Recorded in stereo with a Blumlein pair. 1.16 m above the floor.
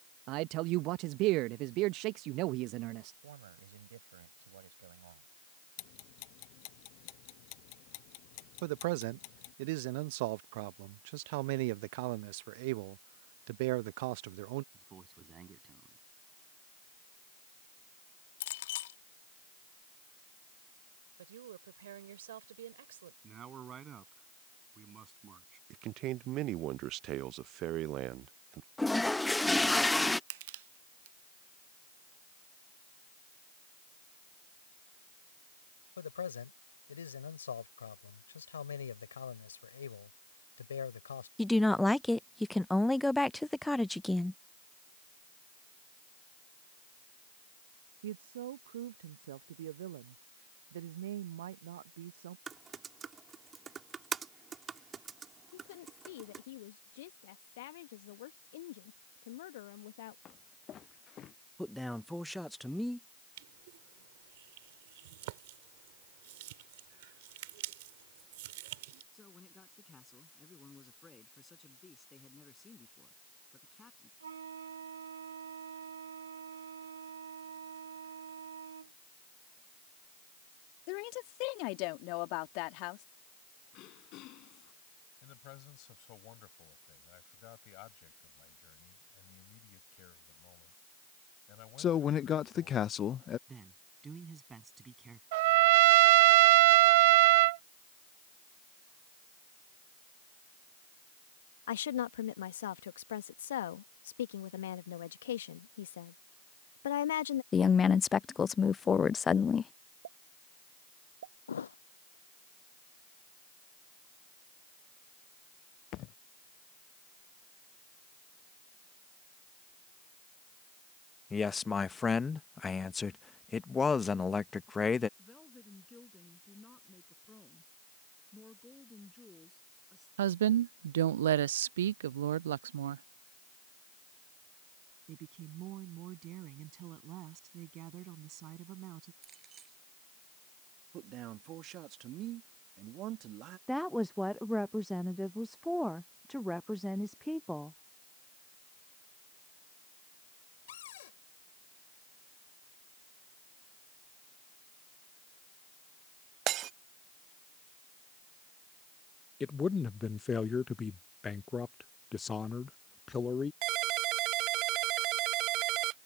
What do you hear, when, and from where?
0.3 s a man speaking: 40° right
3.2 s a man speaking: 60° right
5.8 s ticking: 45° left
8.6 s a man speaking: 50° right
14.7 s a man speaking: 25° right
18.4 s a clink: 55° left
21.2 s a woman speaking: 60° right
23.2 s a man speaking: 25° right
25.7 s a man speaking: 35° right
28.8 s a toilet flushing: 5° left
30.3 s crushing: 55° right
36.0 s a man speaking: 70° left
41.4 s a woman speaking: 5° left
48.0 s a woman speaking: 60° right
52.5 s typing on a keyboard: 20° right
55.5 s a woman speaking: 55° left
60.2 s footsteps: 30° left
61.6 s a man speaking: straight ahead
63.4 s crushing: 50° right
69.1 s a man speaking: 15° left
74.2 s a flute: 70° right
80.9 s a woman speaking: 45° left
83.7 s throat clearing: 40° left
85.2 s a man speaking: 45° left
91.8 s a man speaking: 25° left
93.5 s a man speaking: 15° right
95.3 s a trumpet: 50° right
101.7 s a woman speaking: 60° left
107.5 s a woman speaking: 20° left
110.0 s a pop: 60° right
111.5 s a thud: 70° left
115.9 s a thud: 35° left
121.3 s a man speaking: 15° left
125.2 s a woman speaking: 10° left
130.2 s a woman speaking: 60° right
135.1 s a woman speaking: 35° right
139.2 s a clink: 25° right
140.9 s a man speaking: 35° right
143.7 s a woman speaking: straight ahead
150.7 s a cupboard door: 60° left
156.5 s breaking glass: 35° right
159.4 s a man speaking: 15° left
163.6 s a ringtone: 40° right